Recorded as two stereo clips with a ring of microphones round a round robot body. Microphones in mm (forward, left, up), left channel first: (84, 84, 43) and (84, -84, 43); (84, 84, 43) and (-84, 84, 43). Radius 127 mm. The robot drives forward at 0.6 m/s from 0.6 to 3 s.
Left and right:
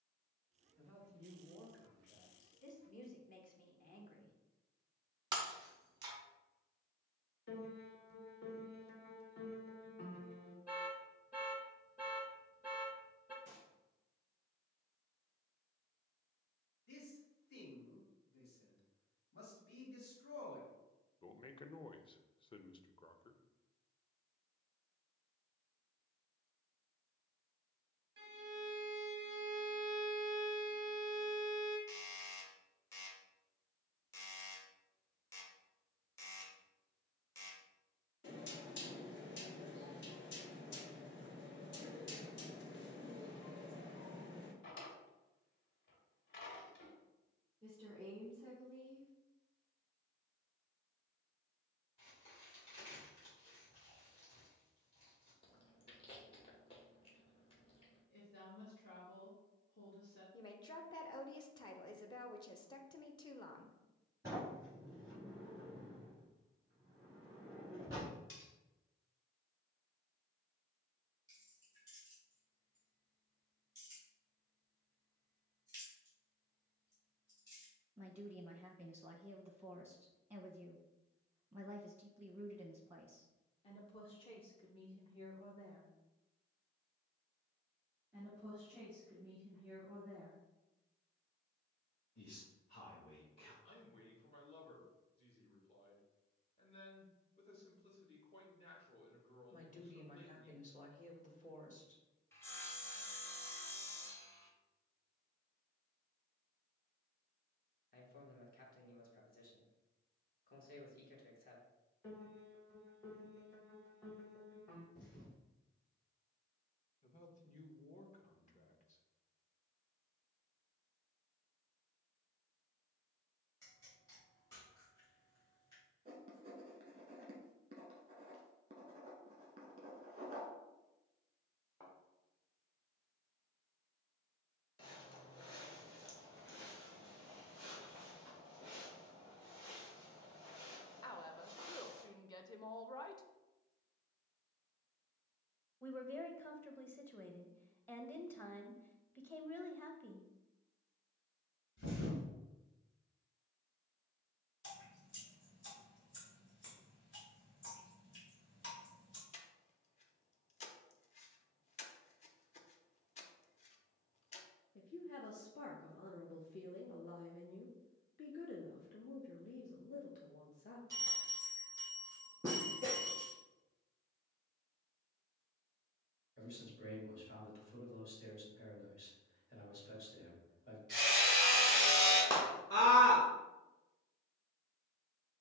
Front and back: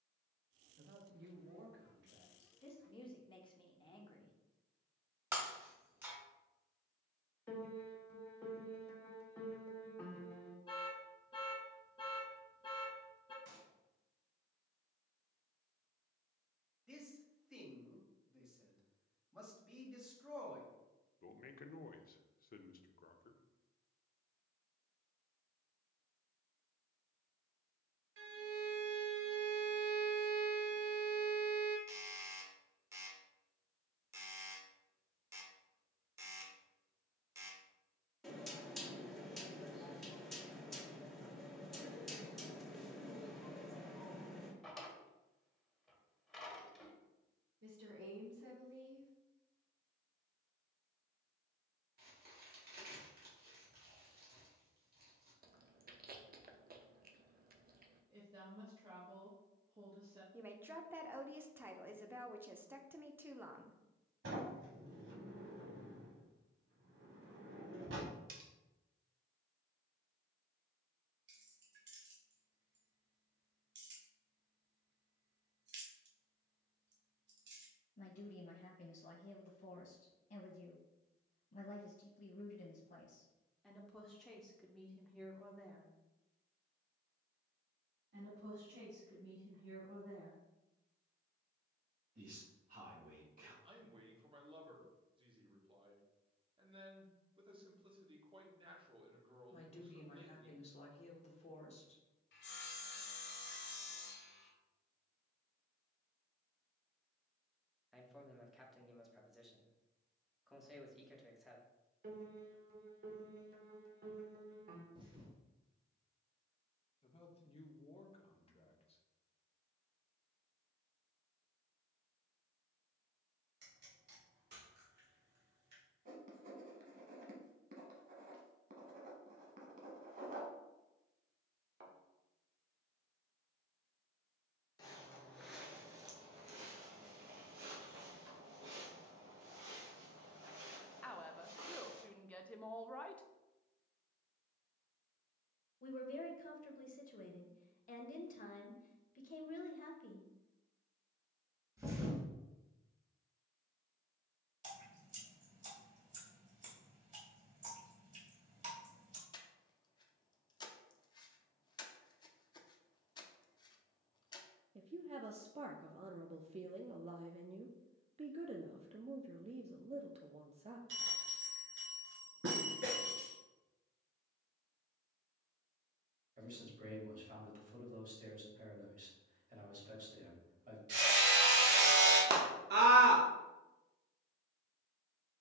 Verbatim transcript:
about new war contracts. This music makes me angry. This thing, they said, must be destroyed. Don't make a noise, said Mister Crocker. Mister Ames, I believe? If thou must travel, hold a set. You may drop that odious title, Isabel, which has stuck to me too long. My duty and my happiness lie here with the forest, and with you. My life is deeply rooted in this place. And a post-chaise could meet him here or there. And a post-chaise could meet him here or there. This highway. I'm waiting for my lover, Zizi replied. And then, with a simplicity quite natural in a girl My who duty and my happiness lie here with the forest. I informed him of Captain Nemo's proposition. Conseil was eager to accept. About the new war contracts. However, we'll soon get him all right. We were very comfortably situated, and in time became really happy. If you have a spark of honorable feeling alive in you, be good enough to move your leaves a little to one side. Ever since Brady was found at the foot of those stairs of paradise, and I was fetched there, I've... Ah!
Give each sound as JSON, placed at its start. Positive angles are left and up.
{"t": 0.8, "sound": "a man speaking", "azimuth_deg": 165, "distance_m": 0.7}
{"t": 2.6, "sound": "a woman speaking", "azimuth_deg": 50, "distance_m": 1.3}
{"t": 5.3, "sound": "breaking glass", "azimuth_deg": -115, "distance_m": 0.6}
{"t": 7.5, "sound": "a piano", "azimuth_deg": 80, "distance_m": 1.4}
{"t": 10.7, "sound": "an alarm", "azimuth_deg": -20, "distance_m": 1.2}
{"t": 13.4, "sound": "a gunshot", "azimuth_deg": -170, "distance_m": 1.5}
{"t": 16.9, "sound": "a man speaking", "azimuth_deg": 95, "distance_m": 1.8}
{"t": 21.2, "sound": "a man speaking", "azimuth_deg": 30, "distance_m": 0.6}
{"t": 28.2, "sound": "a violin", "azimuth_deg": -160, "distance_m": 0.6}
{"t": 31.9, "sound": "a doorbell", "azimuth_deg": 135, "distance_m": 0.9}
{"t": 38.2, "sound": "knocking", "azimuth_deg": 90, "distance_m": 1.5}
{"t": 44.6, "sound": "a drawer", "azimuth_deg": 85, "distance_m": 1.7}
{"t": 47.6, "sound": "a woman speaking", "azimuth_deg": -160, "distance_m": 2.0}
{"t": 52.0, "sound": "a crack", "azimuth_deg": 155, "distance_m": 1.8}
{"t": 55.4, "sound": "chewing", "azimuth_deg": 150, "distance_m": 0.7}
{"t": 58.1, "sound": "a woman speaking", "azimuth_deg": 120, "distance_m": 1.3}
{"t": 60.3, "sound": "a woman speaking", "azimuth_deg": 115, "distance_m": 0.6}
{"t": 64.2, "sound": "a sliding door", "azimuth_deg": -165, "distance_m": 1.3}
{"t": 68.3, "sound": "cutlery clinking", "azimuth_deg": 145, "distance_m": 0.9}
{"t": 71.3, "sound": "keys jangling", "azimuth_deg": 165, "distance_m": 1.2}
{"t": 78.0, "sound": "a woman speaking", "azimuth_deg": -15, "distance_m": 0.8}
{"t": 83.6, "sound": "a woman speaking", "azimuth_deg": 85, "distance_m": 0.8}
{"t": 88.1, "sound": "a woman speaking", "azimuth_deg": -170, "distance_m": 1.8}
{"t": 92.2, "sound": "a man speaking", "azimuth_deg": 140, "distance_m": 1.6}
{"t": 93.6, "sound": "a man speaking", "azimuth_deg": 130, "distance_m": 1.1}
{"t": 99.5, "sound": "a woman speaking", "azimuth_deg": 50, "distance_m": 1.5}
{"t": 102.3, "sound": "sawing", "azimuth_deg": 15, "distance_m": 1.1}
{"t": 107.9, "sound": "a man speaking", "azimuth_deg": 90, "distance_m": 1.4}
{"t": 112.0, "sound": "a piano", "azimuth_deg": 165, "distance_m": 1.1}
{"t": 115.0, "sound": "a thud", "azimuth_deg": 125, "distance_m": 1.8}
{"t": 117.0, "sound": "a man speaking", "azimuth_deg": 50, "distance_m": 0.9}
{"t": 123.6, "sound": "a pop", "azimuth_deg": 165, "distance_m": 1.8}
{"t": 126.0, "sound": "writing", "azimuth_deg": -145, "distance_m": 0.8}
{"t": 131.8, "sound": "a thud", "azimuth_deg": 170, "distance_m": 1.1}
{"t": 134.8, "sound": "footsteps", "azimuth_deg": 50, "distance_m": 1.1}
{"t": 141.0, "sound": "a woman speaking", "azimuth_deg": 70, "distance_m": 0.5}
{"t": 145.8, "sound": "a woman speaking", "azimuth_deg": 15, "distance_m": 0.9}
{"t": 151.8, "sound": "a thud", "azimuth_deg": 110, "distance_m": 1.9}
{"t": 154.6, "sound": "dripping", "azimuth_deg": 135, "distance_m": 1.7}
{"t": 159.3, "sound": "breathing", "azimuth_deg": 60, "distance_m": 0.5}
{"t": 164.8, "sound": "a woman speaking", "azimuth_deg": 130, "distance_m": 0.5}
{"t": 170.9, "sound": "a bell", "azimuth_deg": -165, "distance_m": 2.0}
{"t": 176.4, "sound": "a man speaking", "azimuth_deg": 145, "distance_m": 2.5}
{"t": 180.9, "sound": "hammering", "azimuth_deg": 180, "distance_m": 2.0}
{"t": 182.3, "sound": "a scream", "azimuth_deg": 165, "distance_m": 0.7}